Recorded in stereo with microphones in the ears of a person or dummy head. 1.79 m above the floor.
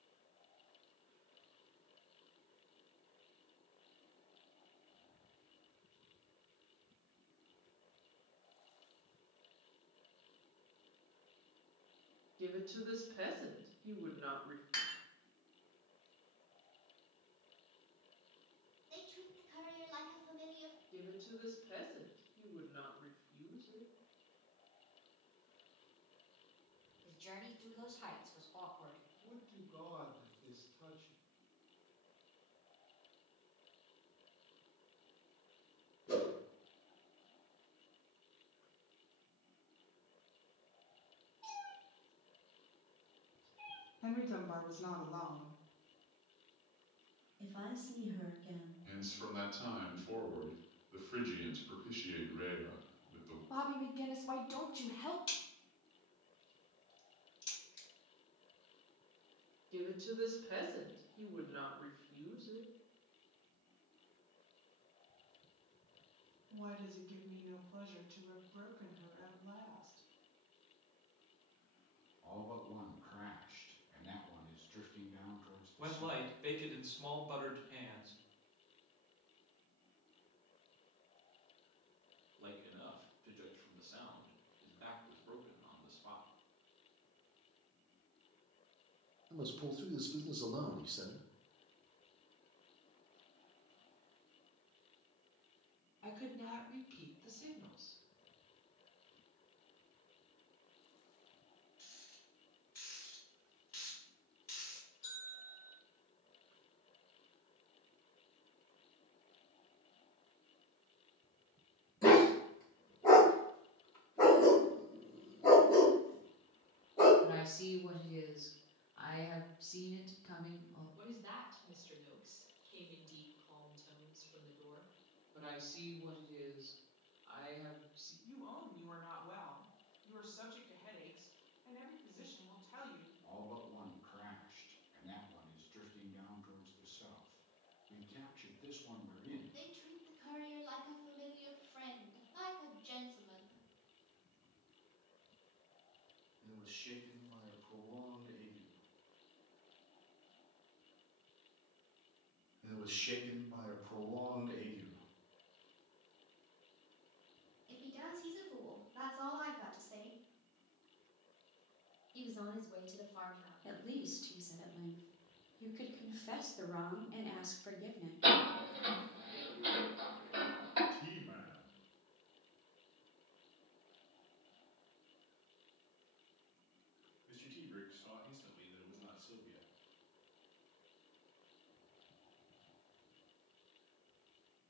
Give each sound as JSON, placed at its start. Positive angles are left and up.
{"t": 12.4, "sound": "a woman speaking", "side_deg": -45, "distance_m": 0.5}
{"t": 14.7, "sound": "dishes clattering", "side_deg": 20, "distance_m": 1.5}
{"t": 18.9, "sound": "a woman speaking", "side_deg": -40, "distance_m": 1.5}
{"t": 20.9, "sound": "a woman speaking", "side_deg": 10, "distance_m": 1.0}
{"t": 27.0, "sound": "a woman speaking", "side_deg": -5, "distance_m": 1.3}
{"t": 29.2, "sound": "a man speaking", "side_deg": -15, "distance_m": 1.4}
{"t": 36.1, "sound": "a whoosh", "side_deg": 35, "distance_m": 1.5}
{"t": 41.4, "sound": "a cat meowing", "side_deg": 5, "distance_m": 1.9}
{"t": 44.0, "sound": "a woman speaking", "side_deg": 65, "distance_m": 0.6}
{"t": 47.4, "sound": "a woman speaking", "side_deg": -30, "distance_m": 1.6}
{"t": 48.8, "sound": "a man speaking", "side_deg": -40, "distance_m": 1.4}
{"t": 53.5, "sound": "a woman speaking", "side_deg": 20, "distance_m": 0.6}
{"t": 55.3, "sound": "a crack", "side_deg": 30, "distance_m": 1.2}
{"t": 59.7, "sound": "a woman speaking", "side_deg": -60, "distance_m": 1.1}
{"t": 66.5, "sound": "a woman speaking", "side_deg": -60, "distance_m": 0.5}
{"t": 72.2, "sound": "a man speaking", "side_deg": 5, "distance_m": 0.8}
{"t": 75.8, "sound": "a man speaking", "side_deg": -10, "distance_m": 1.2}
{"t": 82.4, "sound": "a man speaking", "side_deg": -65, "distance_m": 0.7}
{"t": 89.3, "sound": "a man speaking", "side_deg": -25, "distance_m": 0.6}
{"t": 96.0, "sound": "a woman speaking", "side_deg": 40, "distance_m": 1.4}
{"t": 101.8, "sound": "a rattle", "side_deg": 45, "distance_m": 0.9}
{"t": 105.0, "sound": "a bell", "side_deg": 50, "distance_m": 1.1}
{"t": 112.0, "sound": "a dog barking", "side_deg": 20, "distance_m": 1.6}
{"t": 117.2, "sound": "a woman speaking", "side_deg": 50, "distance_m": 1.0}
{"t": 121.0, "sound": "a woman speaking", "side_deg": -25, "distance_m": 1.3}
{"t": 125.3, "sound": "a woman speaking", "side_deg": -35, "distance_m": 1.2}
{"t": 128.2, "sound": "a woman speaking", "side_deg": 30, "distance_m": 0.7}
{"t": 133.2, "sound": "a man speaking", "side_deg": 40, "distance_m": 1.0}
{"t": 139.5, "sound": "a woman speaking", "side_deg": 5, "distance_m": 1.4}
{"t": 146.4, "sound": "a man speaking", "side_deg": -65, "distance_m": 1.2}
{"t": 152.6, "sound": "a man speaking", "side_deg": -40, "distance_m": 0.9}
{"t": 157.7, "sound": "a woman speaking", "side_deg": -25, "distance_m": 0.8}
{"t": 162.1, "sound": "a woman speaking", "side_deg": 45, "distance_m": 1.1}
{"t": 163.6, "sound": "a woman speaking", "side_deg": 15, "distance_m": 0.8}
{"t": 168.2, "sound": "a door slam", "side_deg": -35, "distance_m": 1.8}
{"t": 170.9, "sound": "a man speaking", "side_deg": 5, "distance_m": 1.2}
{"t": 177.3, "sound": "a man speaking", "side_deg": -25, "distance_m": 1.5}